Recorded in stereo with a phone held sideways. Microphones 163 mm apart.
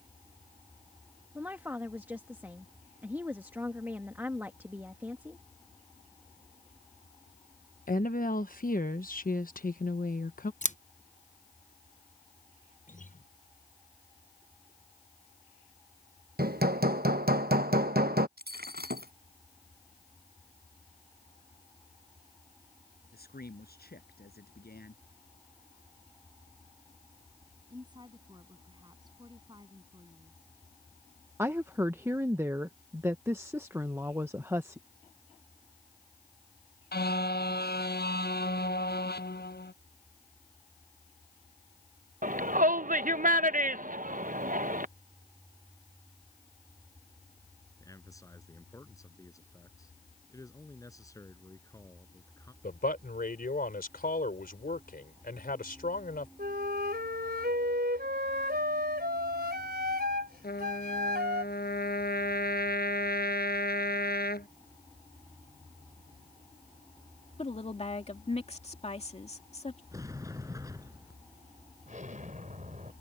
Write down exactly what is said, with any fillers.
Well, my father was just the same, and he was a stronger man than I'm like to be, I fancy. Annabelle fears she has taken away your comfort. The scream was checked as it began. Inside the fort were perhaps forty-five employees. I have heard here and there that this sister-in-law was a hussy. Oh, the humanities! To emphasize the importance of these effects, it is only necessary to recall that the, the button radio on his collar was working and had a strong enough... Put a little bag of mixed spices, such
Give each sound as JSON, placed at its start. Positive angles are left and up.
{"t": 1.4, "sound": "a woman speaking", "side_deg": -15}
{"t": 7.9, "sound": "a woman speaking", "side_deg": 60}
{"t": 10.6, "sound": "scissors", "side_deg": 50}
{"t": 12.9, "sound": "a guitar", "side_deg": 55}
{"t": 16.4, "sound": "hammering", "side_deg": -70}
{"t": 18.4, "sound": "breaking glass", "side_deg": -80}
{"t": 23.1, "sound": "a man speaking", "side_deg": 75}
{"t": 27.7, "sound": "a woman speaking", "side_deg": -25}
{"t": 31.4, "sound": "a woman speaking", "side_deg": -15}
{"t": 36.9, "sound": "a car horn", "side_deg": 85}
{"t": 42.2, "sound": "a shout", "side_deg": -55}
{"t": 47.8, "sound": "a man speaking", "side_deg": 20}
{"t": 52.6, "sound": "a man speaking", "side_deg": 65}
{"t": 56.4, "sound": "a flute", "side_deg": -75}
{"t": 60.4, "sound": "a trumpet", "side_deg": 70}
{"t": 67.4, "sound": "a woman speaking", "side_deg": 40}
{"t": 69.9, "sound": "a sliding door", "side_deg": -20}
{"t": 71.9, "sound": "an explosion", "side_deg": -50}